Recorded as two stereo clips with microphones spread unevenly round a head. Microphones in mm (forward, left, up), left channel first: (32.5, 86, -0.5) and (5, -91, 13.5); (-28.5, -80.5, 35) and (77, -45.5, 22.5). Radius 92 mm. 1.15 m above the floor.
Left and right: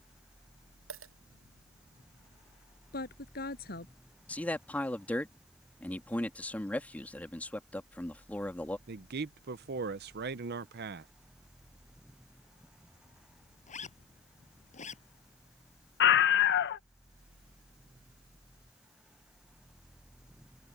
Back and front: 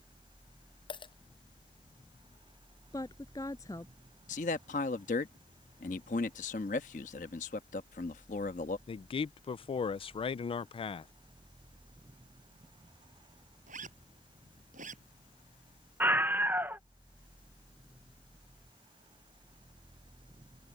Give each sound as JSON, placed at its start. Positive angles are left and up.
{"t": 0.9, "sound": "a dropped coin", "azimuth_deg": -120}
{"t": 2.9, "sound": "a woman speaking", "azimuth_deg": 125}
{"t": 4.3, "sound": "a man speaking", "azimuth_deg": 165}
{"t": 8.9, "sound": "a man speaking", "azimuth_deg": -125}
{"t": 13.7, "sound": "a zipper", "azimuth_deg": 30}
{"t": 16.0, "sound": "a scream", "azimuth_deg": 90}